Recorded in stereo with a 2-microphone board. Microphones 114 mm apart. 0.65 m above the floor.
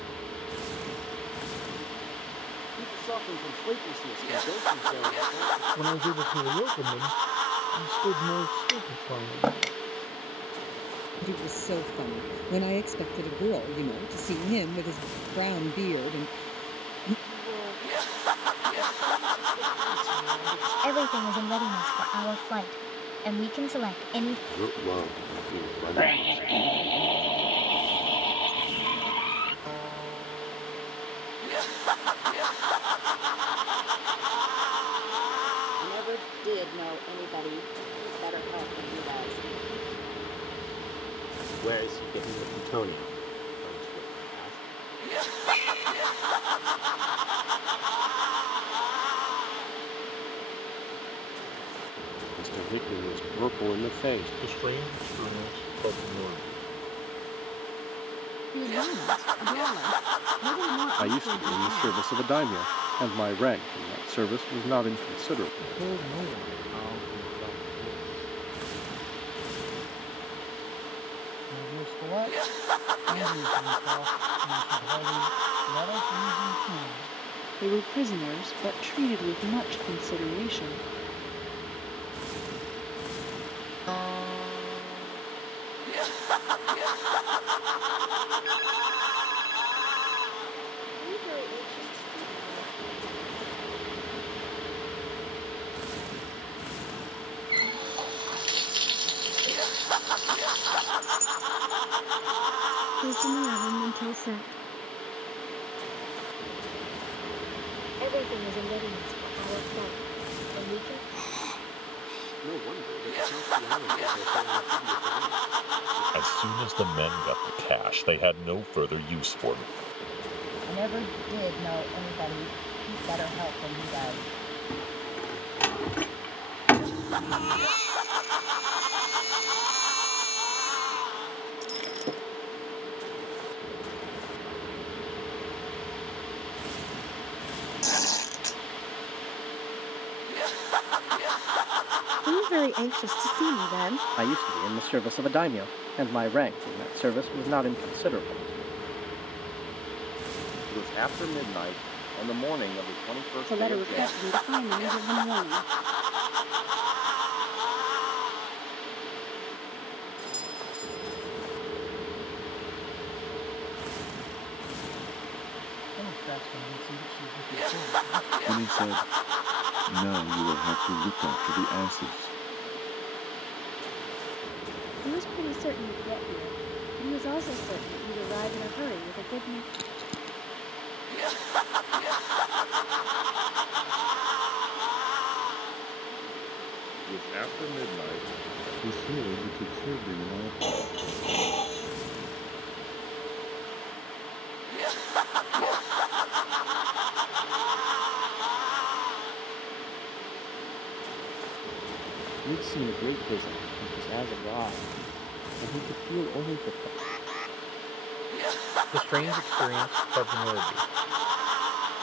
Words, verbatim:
People suffering from sleeplessness can dose themselves. When I was able to awaken them, I stood more stupefying. It was so funny. When I expected a girl, you know, to see him with his brown beard and... Everything is in readiness for our flight, and we can select any... Never did know anybody with better health than you guys. Where's getting the plutonium? Mister Hickman was purple in the face. The strange experience of the morning. He was violent, a brawler. I used to be in the service of a daimyo, and my rank in that service was not inconsiderable. I told no one how he felt this. My dear Spillette, thank you for your talk, and I should highly let us use them too. They were prisoners, but treated with much consideration. Place in the oven until set. Everything is in readiness for our flight, and we can... No wonder that the Constellarians are so amphibious events. As soon as the men got the cash, they had no further use for me. I never did know anybody with better help than you guys. Were you very anxious to see me then? I used to be in the service of a daimyo, and my rank in that service was not inconsiderable. It was after midnight on the morning of the twenty-first day of January. The letter requested me to find them and give them warning. And he said, now you will have to look after the asses. He was pretty certain you'd get here, but he was also certain that you'd arrive in a hurry with a good many... It was after midnight. The sword which had served me in my apartment. We'd seen a great vision, which was as a god, and he could feel only the... The strange experience of the Norby.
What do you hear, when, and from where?
2.8 s a man speaking: 5° left (ahead or behind); by 5.7 s 65° left (ahead or behind)
5.8 s a man speaking: 50° left (ahead or behind)
8.7 s tapping: centre (ahead or behind)
11.2 s a woman speaking: 60° left (ahead or behind)
17.2 s a woman speaking: 40° right (ahead or behind)
20.8 s a woman speaking: centre (ahead or behind)
24.5 s a man speaking: 50° left (ahead or behind)
26.0 s a scream: 45° left (ahead or behind)
29.6 s a guitar: 25° right (ahead or behind)
35.8 s a woman speaking: 50° right (ahead or behind)
41.6 s a man speaking: 35° left (ahead or behind)
45.5 s a baby crying: 70° left (ahead or behind)
52.4 s a man speaking: 50° left (ahead or behind)
54.4 s a man speaking: 65° right (ahead or behind)
58.5 s a woman speaking: 30° left (ahead or behind)
61.0 s a man speaking: 5° right (ahead or behind)
65.6 s a man speaking: 25° right (ahead or behind)
71.5 s a man speaking: 50° right (ahead or behind)
77.6 s a woman speaking: 5° right (ahead or behind)
83.9 s a guitar: 10° right (ahead or behind)
88.5 s a phone ringing: 30° right (ahead or behind)
91.0 s a woman speaking: 40° right (ahead or behind)
97.5 s a running tap: 45° right (ahead or behind)
101.0 s keys jangling: 20° right (ahead or behind)
103.0 s a woman speaking: 20° right (ahead or behind)
108.0 s a woman speaking: 65° right (ahead or behind)
111.1 s breathing: 5° left (ahead or behind)
112.4 s a man speaking: 35° right (ahead or behind)
116.1 s a man speaking: 65° right (ahead or behind)
120.7 s a woman speaking: 30° right (ahead or behind)
124.7 s a door slam: 15° left (ahead or behind)
127.2 s a baby crying: 60° left (ahead or behind)
131.6 s breaking glass: 80° right
137.8 s tearing paper: 30° left (ahead or behind)
142.3 s a woman speaking: 25° right (ahead or behind)
144.2 s a man speaking: 15° right (ahead or behind)
150.7 s a man speaking: 35° left (ahead or behind)
153.5 s a woman speaking: 60° right (ahead or behind)
160.2 s a doorbell: 10° right (ahead or behind)
166.0 s a man speaking: 45° left (ahead or behind)
168.5 s a man speaking: 20° left (ahead or behind)
175.0 s a woman speaking: 30° left (ahead or behind)
179.7 s a crack: 50° right (ahead or behind)
187.1 s a man speaking: 10° right (ahead or behind)
188.8 s a man speaking: 30° right (ahead or behind)
190.6 s dishes clattering: 65° left (ahead or behind)
195.6 s a dog barking: 45° left (ahead or behind)
202.4 s a man speaking: 35° left (ahead or behind)
207.0 s an alarm: 5° left (ahead or behind)
208.9 s a man speaking: 10° right (ahead or behind)